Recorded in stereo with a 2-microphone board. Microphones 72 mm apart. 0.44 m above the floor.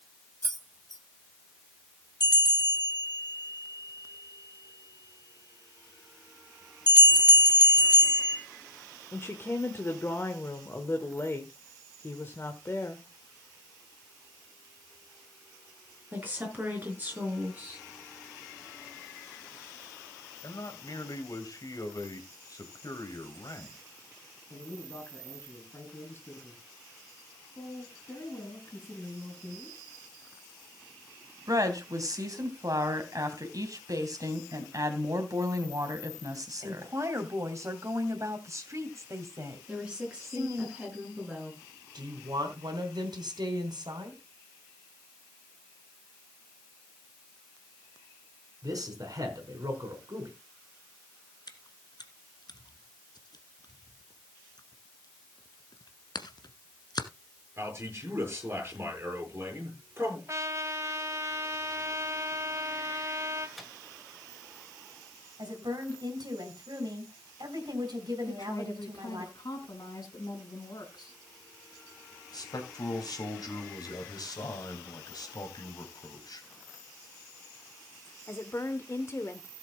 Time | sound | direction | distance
0.4 | keys jangling | 50° right (ahead or behind) | 1.0 m
2.2 | a bell | 70° left (ahead or behind) | 1.9 m
9.1 | a woman speaking | 35° left (ahead or behind) | 1.7 m
16.1 | a woman speaking | 25° right (ahead or behind) | 5 m
20.4 | a man speaking | 55° left (ahead or behind) | 2.5 m
24.5 | a man speaking | 35° left (ahead or behind) | 5.5 m
31.5 | a woman speaking | 50° right (ahead or behind) | 3 m
36.6 | a woman speaking | 45° right (ahead or behind) | 2.5 m
39.7 | a woman speaking | 15° right (ahead or behind) | 6 m
42.0 | a woman speaking | 75° right (ahead or behind) | 3 m
48.6 | a man speaking | 55° right (ahead or behind) | 4 m
51.5 | chewing | 70° left (ahead or behind) | 1.2 m
57.6 | a man speaking | 35° right (ahead or behind) | 6.5 m
60.3 | a trumpet | 40° right (ahead or behind) | 1.2 m
63.6 | a microwave | 5° right (ahead or behind) | 2 m
65.4 | a woman speaking | 65° right (ahead or behind) | 3.5 m
68.3 | a woman speaking | 65° left (ahead or behind) | 3.5 m
72.3 | a man speaking | 60° left (ahead or behind) | 3 m
78.3 | a woman speaking | 40° left (ahead or behind) | 1.1 m